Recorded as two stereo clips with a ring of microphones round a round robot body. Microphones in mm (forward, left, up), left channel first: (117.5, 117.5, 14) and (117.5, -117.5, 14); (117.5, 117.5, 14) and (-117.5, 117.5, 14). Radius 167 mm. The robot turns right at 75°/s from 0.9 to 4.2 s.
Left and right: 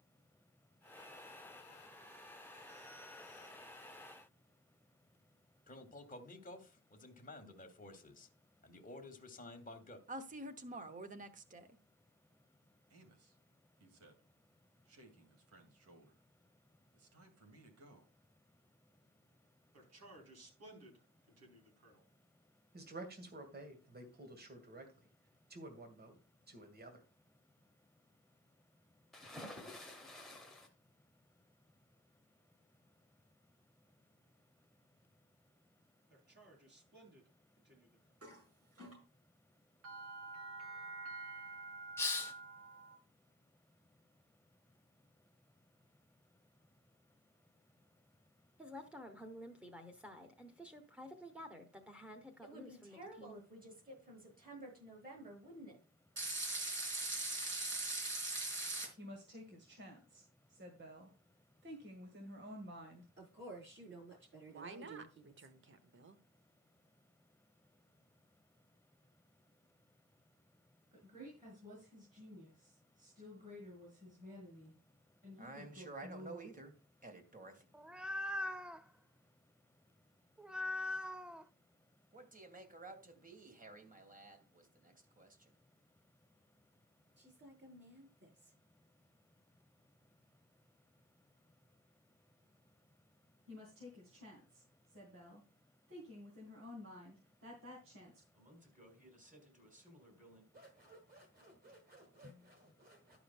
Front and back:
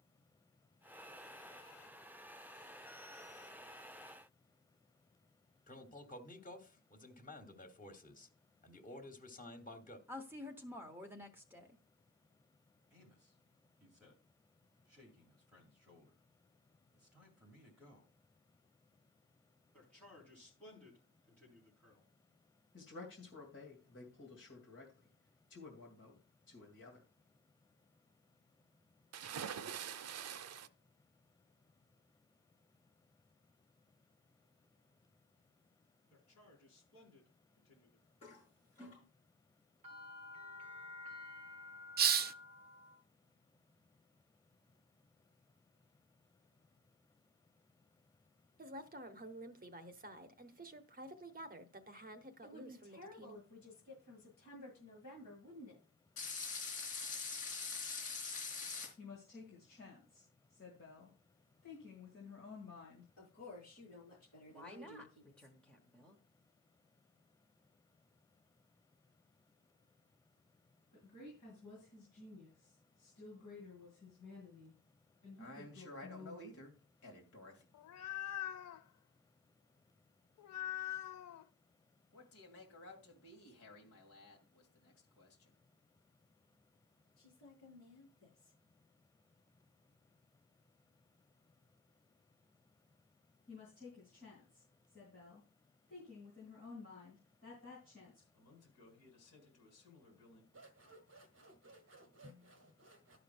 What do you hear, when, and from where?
5.7 s a man speaking: 45° left, 1.6 m
10.1 s a woman speaking: 105° right, 0.9 m
12.9 s a man speaking: 95° right, 2.5 m
19.7 s a man speaking: 85° right, 4.5 m
22.7 s a man speaking: 45° right, 2.5 m
29.1 s a splash: straight behind, 0.5 m
36.1 s a man speaking: 45° right, 6 m
38.2 s a toilet flushing: 70° right, 6 m
39.8 s a bell: 110° right, 2.5 m
42.0 s a hiss: 165° left, 0.5 m
48.6 s a woman speaking: 170° right, 0.9 m
52.4 s a woman speaking: 35° right, 8 m
56.2 s frying: 50° right, 3.5 m
59.0 s a woman speaking: 55° right, 2 m
63.2 s a woman speaking: 50° right, 9.5 m
64.5 s a woman speaking: 85° right, 1.1 m
70.9 s a woman speaking: 35° right, 6 m
75.4 s a man speaking: 40° right, 2.5 m
77.7 s a cat meowing: 5° right, 0.7 m
82.1 s a man speaking: 35° right, 2.5 m
87.2 s a woman speaking: 50° right, 7.5 m
93.5 s a woman speaking: 65° right, 3.5 m
98.3 s a man speaking: 35° right, 4.5 m
100.5 s scissors: 145° right, 1.4 m